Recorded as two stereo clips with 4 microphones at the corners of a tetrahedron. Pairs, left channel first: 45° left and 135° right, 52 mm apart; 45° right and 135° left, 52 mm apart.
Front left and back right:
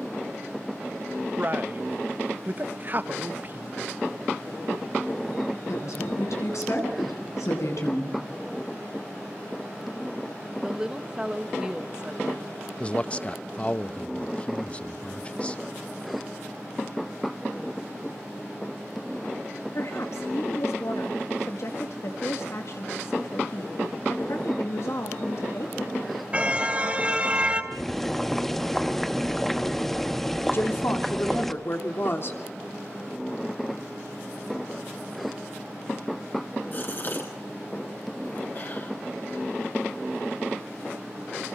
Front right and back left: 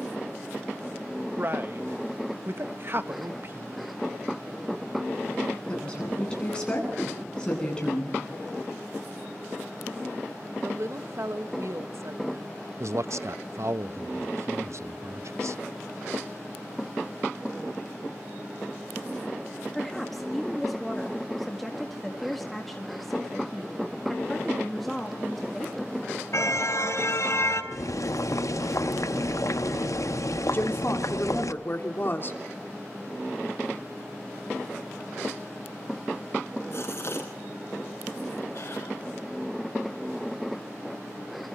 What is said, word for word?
Right. With a capital P. That's what to expect, said the attorney. The little fellow wheeled suddenly. His luck's got foul with the keys and branches. Perhaps leaving this water, subjected to the fierce action of sulphur heat, had partly been resolved into vapor. Jim thought he remembered where he was.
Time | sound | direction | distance
1.4 | a man speaking | 175° left | 1.1 m
5.7 | a woman speaking | 30° left | 9.5 m
10.6 | a woman speaking | 150° left | 1.2 m
12.8 | a man speaking | 110° left | 0.7 m
19.8 | a woman speaking | 45° left | 1.9 m
26.3 | a car horn | 70° right | 3 m
27.7 | boiling | 40° right | 0.7 m
30.5 | a woman speaking | 5° left | 3 m
36.7 | a gasp | 5° right | 7 m